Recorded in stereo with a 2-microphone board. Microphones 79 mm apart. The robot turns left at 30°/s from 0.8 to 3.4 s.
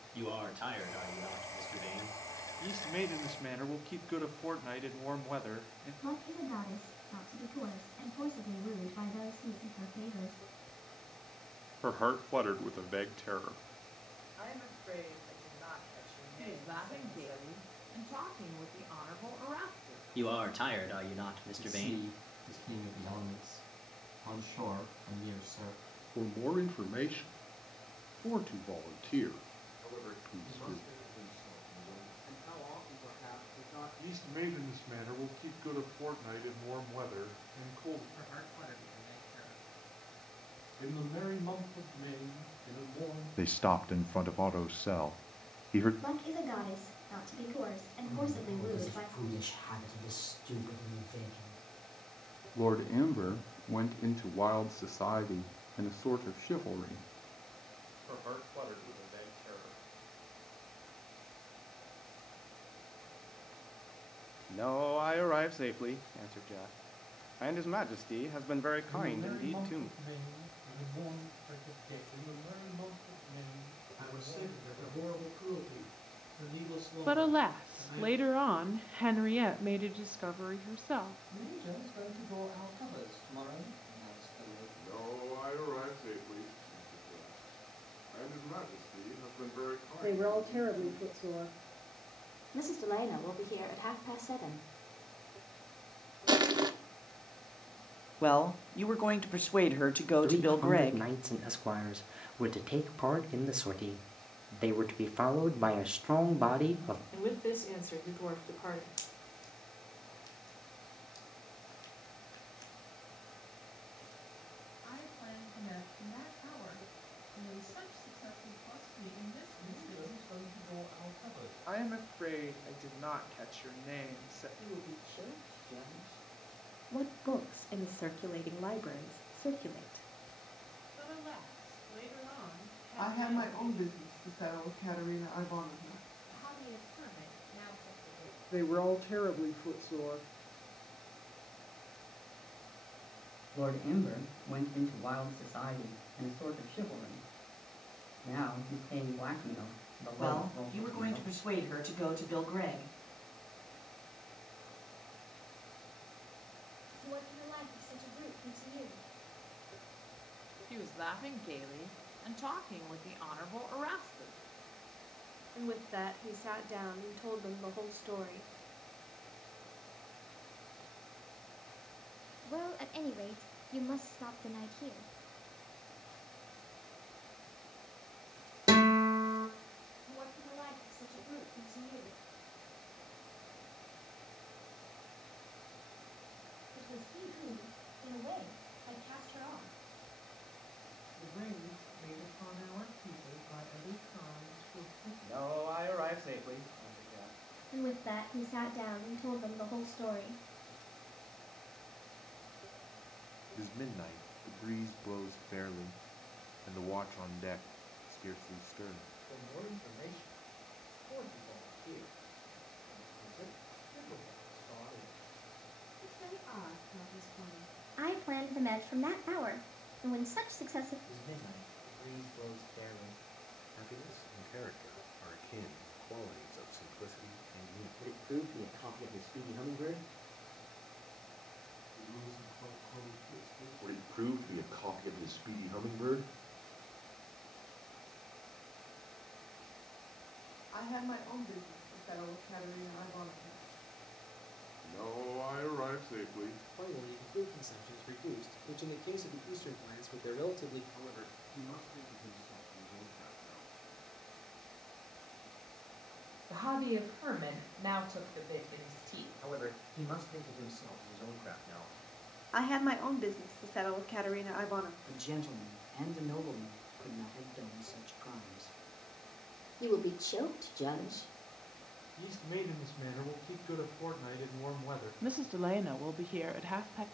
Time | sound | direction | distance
0.1 | a man speaking | 165° right | 3 m
2.6 | a man speaking | 15° left (ahead or behind) | 1.0 m
6.0 | a woman speaking | 25° left (ahead or behind) | 6 m
11.8 | a man speaking | 5° right (ahead or behind) | 0.7 m
14.4 | a woman speaking | 15° right (ahead or behind) | 2.5 m
16.4 | a woman speaking | 20° right (ahead or behind) | 1.2 m
20.1 | a man speaking | centre (ahead or behind) | 1.0 m
21.6 | a man speaking | 60° right (ahead or behind) | 4.5 m
26.1 | a man speaking | 15° left (ahead or behind) | 0.9 m
29.8 | a man speaking | 30° left (ahead or behind) | 5.5 m
32.2 | a man speaking | 40° left (ahead or behind) | 1.7 m
34.0 | a man speaking | 50° right (ahead or behind) | 1.7 m
38.2 | a man speaking | 40° left (ahead or behind) | 5.5 m
40.8 | a man speaking | 70° left (ahead or behind) | 4.5 m
43.4 | a man speaking | 20° left (ahead or behind) | 0.5 m
46.0 | a woman speaking | 5° left (ahead or behind) | 4.5 m
48.0 | a woman speaking | 65° left (ahead or behind) | 5 m
52.5 | a man speaking | 40° left (ahead or behind) | 0.9 m
58.1 | a man speaking | 65° right (ahead or behind) | 2 m
64.5 | a man speaking | 10° left (ahead or behind) | 0.5 m
68.9 | a man speaking | 55° right (ahead or behind) | 3 m
72.1 | a man speaking | 70° right (ahead or behind) | 3 m
74.0 | a man speaking | 60° right (ahead or behind) | 4.5 m
77.1 | a woman speaking | 15° right (ahead or behind) | 0.6 m
81.3 | a man speaking | 65° right (ahead or behind) | 4 m
84.8 | a man speaking | 30° left (ahead or behind) | 5.5 m
90.0 | a woman speaking | 40° right (ahead or behind) | 0.9 m
92.5 | a woman speaking | 40° left (ahead or behind) | 1.4 m
96.3 | crushing | 60° right (ahead or behind) | 0.7 m
98.2 | a man speaking | 20° left (ahead or behind) | 0.7 m
100.2 | a man speaking | 10° right (ahead or behind) | 1.2 m
107.1 | a woman speaking | 25° left (ahead or behind) | 2 m
109.0 | a pop | 50° left (ahead or behind) | 2 m
114.8 | a woman speaking | 50° left (ahead or behind) | 5 m
119.6 | a man speaking | 70° right (ahead or behind) | 3.5 m
121.7 | a woman speaking | 5° right (ahead or behind) | 1.2 m
124.6 | a woman speaking | 15° right (ahead or behind) | 1.9 m
126.9 | a woman speaking | 25° left (ahead or behind) | 1.1 m
131.0 | a woman speaking | 5° right (ahead or behind) | 3.5 m
133.0 | a woman speaking | 70° left (ahead or behind) | 3.5 m
136.3 | a woman speaking | 55° left (ahead or behind) | 3.5 m
138.5 | a woman speaking | 30° left (ahead or behind) | 0.9 m
143.5 | a man speaking | 20° left (ahead or behind) | 3 m
150.2 | a man speaking | 30° left (ahead or behind) | 5.5 m
157.0 | a woman speaking | 70° right (ahead or behind) | 3 m
160.7 | a woman speaking | centre (ahead or behind) | 1.0 m
165.6 | a woman speaking | 25° right (ahead or behind) | 1.2 m
172.4 | a woman speaking | 10° left (ahead or behind) | 0.7 m
178.7 | a guitar | 55° right (ahead or behind) | 1.6 m
180.1 | a woman speaking | 5° left (ahead or behind) | 3 m
186.7 | a woman speaking | 80° right | 3 m
191.2 | a woman speaking | 20° left (ahead or behind) | 3 m
195.2 | a man speaking | 30° right (ahead or behind) | 2.5 m
197.7 | a woman speaking | 35° left (ahead or behind) | 1.2 m
203.5 | a man speaking | 30° left (ahead or behind) | 0.8 m
209.3 | a man speaking | 65° left (ahead or behind) | 2.5 m
216.0 | a woman speaking | 25° left (ahead or behind) | 4.5 m
218.0 | a woman speaking | 35° right (ahead or behind) | 1.3 m
221.1 | a man speaking | 65° left (ahead or behind) | 2 m
223.8 | a man speaking | 35° left (ahead or behind) | 1.3 m
228.0 | a man speaking | 35° right (ahead or behind) | 1.4 m
232.0 | a man speaking | 70° left (ahead or behind) | 5 m
233.8 | a man speaking | 60° right (ahead or behind) | 2 m
240.7 | a woman speaking | 70° left (ahead or behind) | 3 m
244.8 | a man speaking | 15° left (ahead or behind) | 1.4 m
246.8 | a man speaking | 60° left (ahead or behind) | 1.6 m
250.9 | a man speaking | 25° left (ahead or behind) | 4 m
256.5 | a woman speaking | 55° right (ahead or behind) | 2 m
259.4 | a man speaking | centre (ahead or behind) | 3.5 m
262.5 | a woman speaking | 10° left (ahead or behind) | 1.2 m
265.1 | a man speaking | 5° right (ahead or behind) | 2.0 m
269.8 | a woman speaking | 50° left (ahead or behind) | 1.6 m
272.2 | a man speaking | 65° left (ahead or behind) | 1.7 m
275.2 | a woman speaking | 15° right (ahead or behind) | 0.5 m